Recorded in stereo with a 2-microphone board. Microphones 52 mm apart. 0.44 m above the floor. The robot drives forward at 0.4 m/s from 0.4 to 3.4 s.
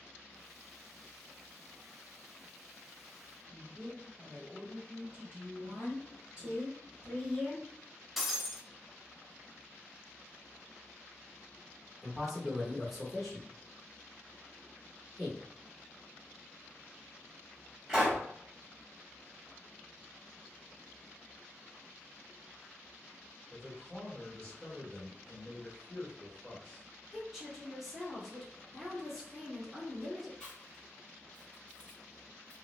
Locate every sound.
3.5 s a woman speaking: 35° right (ahead or behind), 1.4 m
5.6 s a woman speaking: 25° right (ahead or behind), 1.4 m
8.2 s breaking glass: 5° right (ahead or behind), 0.5 m
12.0 s a man speaking: centre (ahead or behind), 0.9 m
17.9 s a pop: 15° right (ahead or behind), 1.8 m
23.5 s a man speaking: 15° left (ahead or behind), 1.5 m
27.1 s a woman speaking: centre (ahead or behind), 0.8 m
30.4 s chewing: 20° left (ahead or behind), 2.0 m